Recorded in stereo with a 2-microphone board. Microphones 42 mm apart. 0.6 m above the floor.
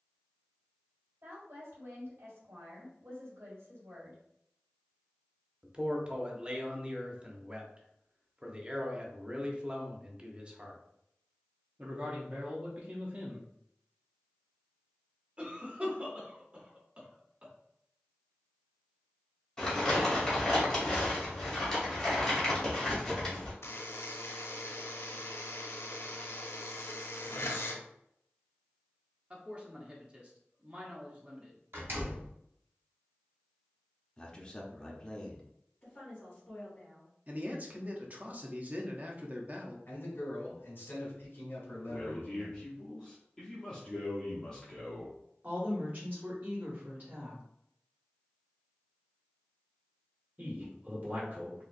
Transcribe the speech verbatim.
Southwest Wind, Esquire, was as good as his word. The poor poet lay on the earth and wept, for the arrow had really flown into his heart. And regarding Beryl, what became of him? Of course, I'm not a hypnotist. My knowledge is limited. After supper, I played. The fun is all spoiled now. And the ants commit atrocities in and after their battle. And the girl, instead of picking up her letter. Well, dear pupils, if you must go, you must go. All the merchants were eager for attack. He, with a black coat,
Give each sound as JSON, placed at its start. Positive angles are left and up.
{"t": 1.2, "sound": "a woman speaking", "side_deg": -70, "distance_m": 1.9}
{"t": 5.6, "sound": "a man speaking", "side_deg": -20, "distance_m": 0.8}
{"t": 11.8, "sound": "a man speaking", "side_deg": -35, "distance_m": 0.7}
{"t": 15.4, "sound": "a cough", "side_deg": -30, "distance_m": 1.1}
{"t": 19.6, "sound": "crumpling", "side_deg": 10, "distance_m": 1.8}
{"t": 23.6, "sound": "a buzzer", "side_deg": 80, "distance_m": 0.7}
{"t": 29.3, "sound": "a man speaking", "side_deg": -25, "distance_m": 0.9}
{"t": 31.7, "sound": "a door slam", "side_deg": -65, "distance_m": 1.5}
{"t": 34.2, "sound": "a man speaking", "side_deg": 20, "distance_m": 0.8}
{"t": 35.8, "sound": "a woman speaking", "side_deg": 20, "distance_m": 2.0}
{"t": 37.3, "sound": "a man speaking", "side_deg": -35, "distance_m": 0.7}
{"t": 39.9, "sound": "a man speaking", "side_deg": 55, "distance_m": 1.8}
{"t": 41.9, "sound": "a man speaking", "side_deg": 15, "distance_m": 1.0}
{"t": 45.4, "sound": "a woman speaking", "side_deg": -45, "distance_m": 1.6}
{"t": 50.4, "sound": "a man speaking", "side_deg": -40, "distance_m": 1.5}